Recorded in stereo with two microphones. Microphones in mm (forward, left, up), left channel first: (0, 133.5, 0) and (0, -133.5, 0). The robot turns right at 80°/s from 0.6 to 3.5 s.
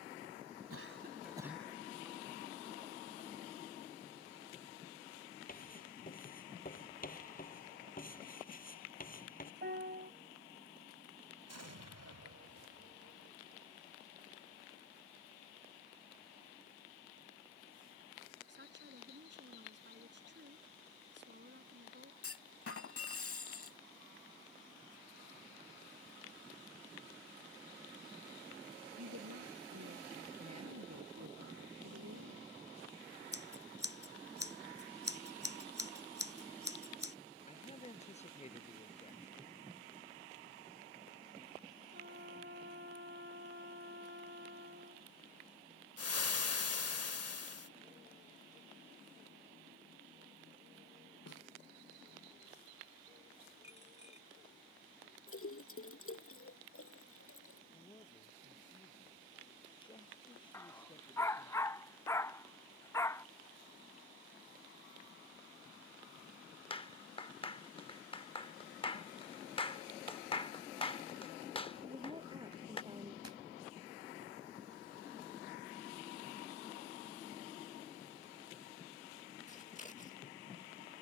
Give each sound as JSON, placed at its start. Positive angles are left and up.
{"t": 0.7, "sound": "a cough", "azimuth_deg": -70}
{"t": 5.5, "sound": "writing", "side_deg": 35}
{"t": 9.6, "sound": "a piano", "side_deg": -45}
{"t": 11.5, "sound": "an explosion", "side_deg": -75}
{"t": 18.5, "sound": "a woman speaking", "side_deg": -45}
{"t": 22.2, "sound": "a clunk", "side_deg": 60}
{"t": 29.0, "sound": "a woman speaking", "side_deg": -80}
{"t": 33.3, "sound": "scissors", "side_deg": -65}
{"t": 37.5, "sound": "a man speaking", "side_deg": 25}
{"t": 41.9, "sound": "a trumpet", "side_deg": -45}
{"t": 46.0, "sound": "frying", "side_deg": 65}
{"t": 51.3, "sound": "a snare drum", "side_deg": 70}
{"t": 53.6, "sound": "a dropped coin", "side_deg": -40}
{"t": 55.3, "sound": "a splash", "side_deg": 55}
{"t": 57.7, "sound": "a woman speaking", "side_deg": 20}
{"t": 60.5, "sound": "a dog barking", "side_deg": 10}
{"t": 66.7, "sound": "a clap", "side_deg": 20}
{"t": 71.8, "sound": "a woman speaking", "side_deg": -15}
{"t": 73.2, "sound": "tearing paper", "side_deg": -80}
{"t": 79.5, "sound": "scissors", "side_deg": 30}